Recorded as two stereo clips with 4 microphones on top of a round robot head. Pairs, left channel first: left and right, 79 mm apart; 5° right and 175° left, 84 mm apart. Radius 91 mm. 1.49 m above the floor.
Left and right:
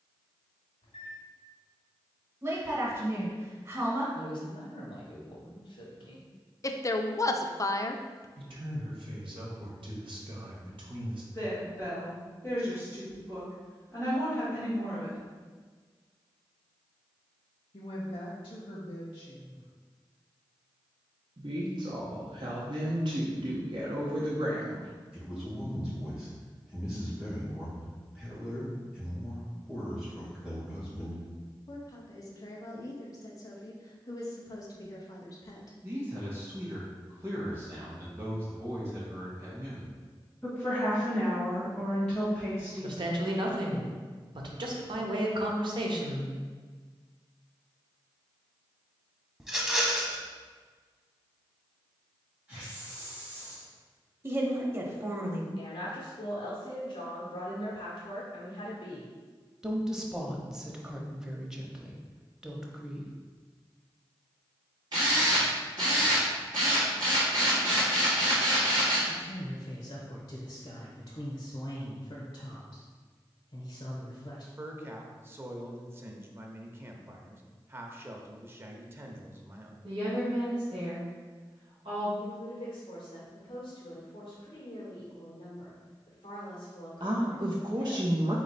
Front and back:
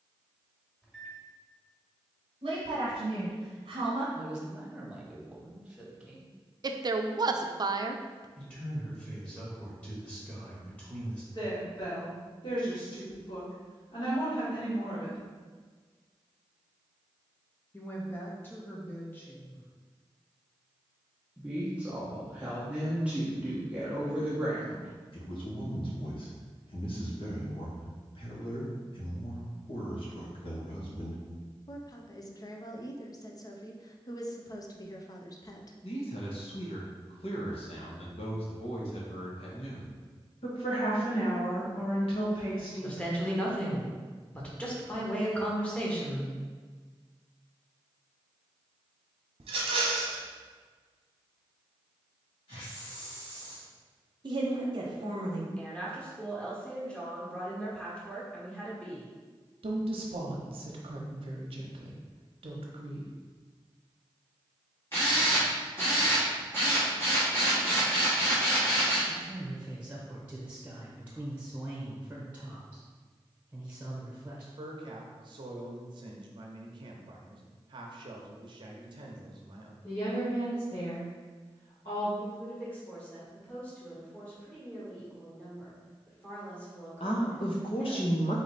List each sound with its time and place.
0.8 s a microwave: 80° left, 1.7 m
2.4 s a woman speaking: 150° right, 1.2 m
4.1 s a man speaking: 95° left, 1.3 m
6.6 s a woman speaking: 140° left, 0.5 m
8.4 s a man speaking: 80° right, 1.0 m
11.3 s a woman speaking: 20° left, 1.9 m
17.7 s a woman speaking: 60° left, 0.5 m
21.4 s a woman speaking: 105° right, 0.6 m
25.1 s a man speaking: 5° right, 1.6 m
31.7 s a woman speaking: 45° left, 0.7 m
35.8 s a man speaking: 20° right, 0.9 m
40.4 s a woman speaking: 5° left, 1.3 m
42.8 s a man speaking: 80° right, 0.9 m
49.4 s a rattle: 170° right, 0.8 m
52.5 s a hiss: 10° right, 1.8 m
54.2 s a woman speaking: 150° right, 0.9 m
55.6 s a woman speaking: 75° left, 1.5 m
59.6 s a woman speaking: 170° right, 0.7 m
64.9 s a drill: 65° right, 1.0 m
69.1 s a man speaking: 105° left, 0.9 m
74.6 s a man speaking: 150° right, 0.8 m
79.8 s a woman speaking: 50° right, 1.4 m
82.2 s a woman speaking: 70° left, 1.5 m
87.0 s a woman speaking: 40° right, 0.5 m